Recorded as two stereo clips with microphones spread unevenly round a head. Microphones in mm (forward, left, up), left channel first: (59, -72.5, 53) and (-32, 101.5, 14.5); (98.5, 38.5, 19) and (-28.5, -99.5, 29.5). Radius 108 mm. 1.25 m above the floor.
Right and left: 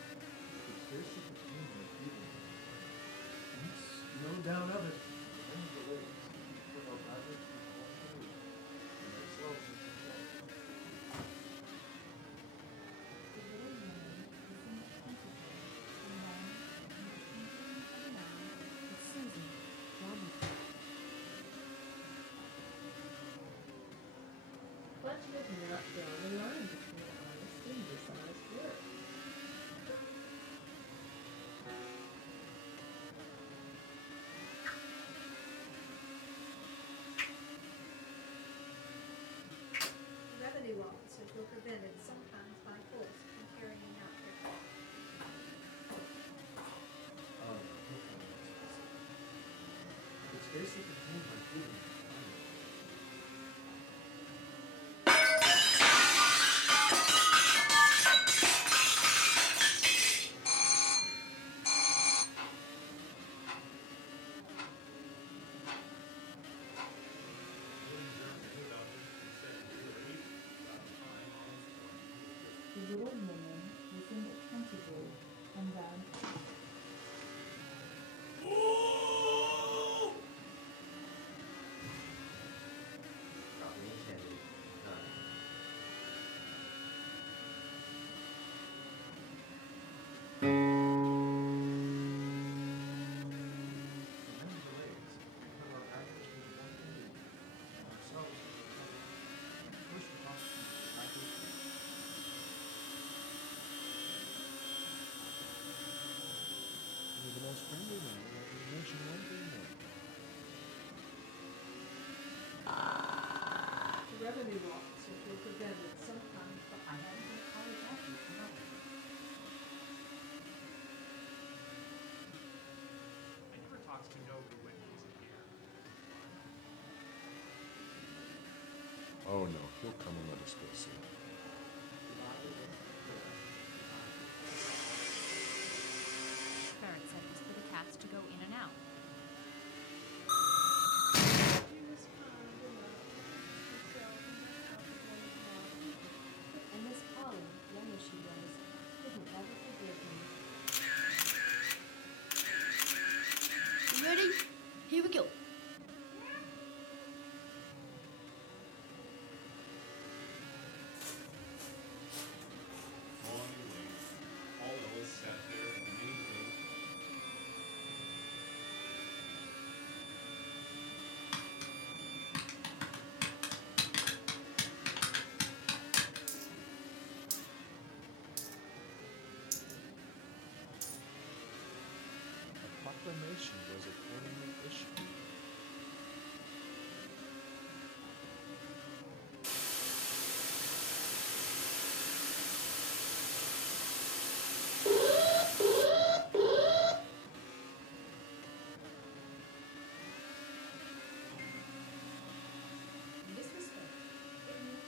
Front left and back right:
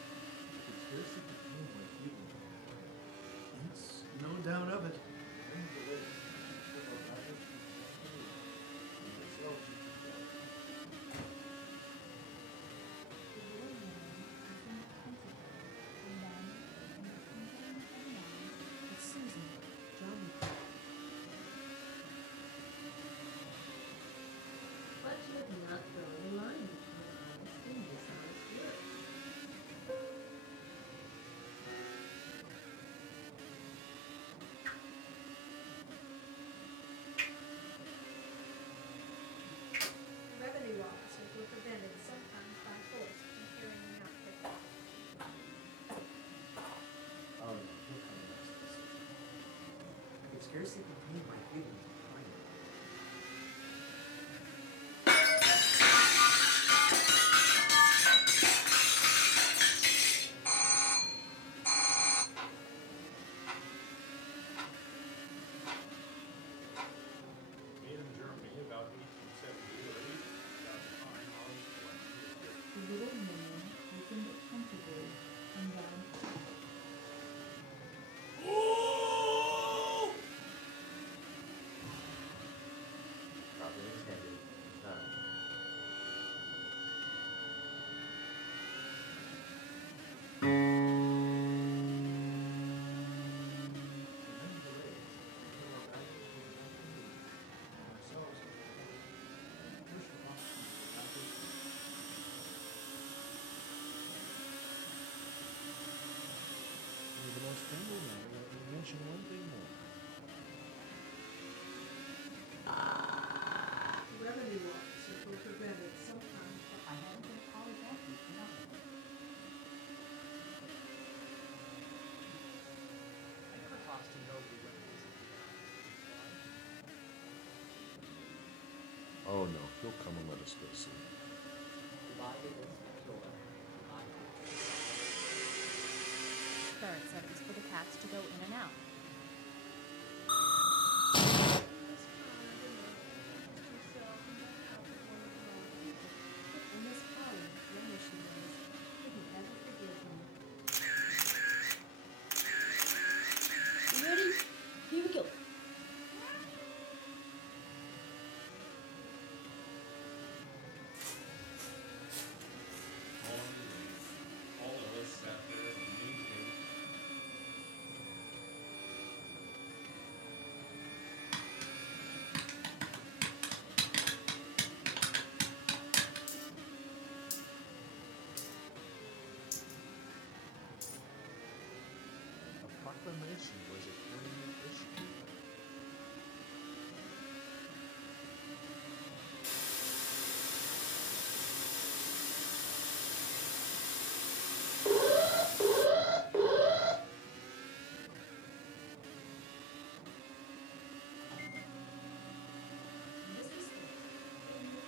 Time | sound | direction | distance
0.6 | a man speaking | 120° right | 1.1 m
3.5 | a man speaking | 130° right | 1.7 m
5.3 | a man speaking | 10° left | 1.9 m
11.1 | a gunshot | 15° left | 2.5 m
13.3 | a woman speaking | 105° left | 1.8 m
18.9 | a woman speaking | 150° right | 0.9 m
20.4 | a gunshot | 25° right | 4.5 m
25.0 | a woman speaking | 65° left | 1.4 m
29.9 | a piano | 45° right | 1.2 m
31.6 | a piano | 45° left | 1.4 m
34.6 | a whoosh | 90° right | 3.5 m
40.3 | a woman speaking | 100° right | 5 m
44.4 | footsteps | 45° right | 5.5 m
47.4 | a man speaking | 40° right | 3.5 m
50.2 | a man speaking | 125° right | 2 m
55.1 | breaking glass | 25° left | 1.1 m
60.5 | a doorbell | 15° right | 0.7 m
62.4 | ticking | 45° right | 4 m
67.8 | a man speaking | 35° right | 4.5 m
72.7 | a woman speaking | 175° left | 1.4 m
76.1 | a splash | 155° left | 1.1 m
78.4 | a scream | 40° right | 4.5 m
81.8 | an explosion | 60° right | 5 m
83.4 | a man speaking | 35° right | 5 m
84.8 | a violin | 60° right | 3 m
90.4 | a guitar | 55° left | 3.5 m
94.3 | a man speaking | 95° left | 1.2 m
100.4 | a bell | 95° right | 4.5 m
107.2 | a man speaking | 115° right | 0.5 m
112.7 | a rattle | 5° left | 1.5 m
114.1 | a woman speaking | 25° left | 2.0 m
116.9 | a man speaking | 150° left | 2 m
123.5 | a man speaking | 65° right | 1.8 m
129.2 | a man speaking | 5° right | 0.8 m
132.1 | a man speaking | 40° right | 5 m
134.3 | a blender | 95° right | 5.5 m
136.8 | a woman speaking | 55° right | 0.6 m
140.3 | an explosion | 20° right | 0.8 m
141.7 | a woman speaking | 175° left | 0.9 m
146.7 | a woman speaking | 5° left | 1.2 m
150.7 | a camera shutter | 60° right | 0.7 m
153.9 | a child speaking | 120° left | 0.6 m
156.1 | a cat meowing | 25° right | 1.2 m
160.9 | footsteps | 120° right | 3.5 m
163.2 | a man speaking | 170° left | 3 m
165.5 | a violin | 170° left | 1.7 m
171.3 | tapping | 85° right | 2.5 m
176.3 | a dropped coin | 95° left | 1.5 m
182.6 | a man speaking | 105° left | 0.6 m
185.0 | dishes clattering | 135° left | 1.1 m
189.4 | a hiss | 25° left | 3 m
194.8 | an alarm | 150° left | 1.5 m
201.2 | a microwave | 40° right | 4.5 m
203.2 | a woman speaking | 55° left | 3 m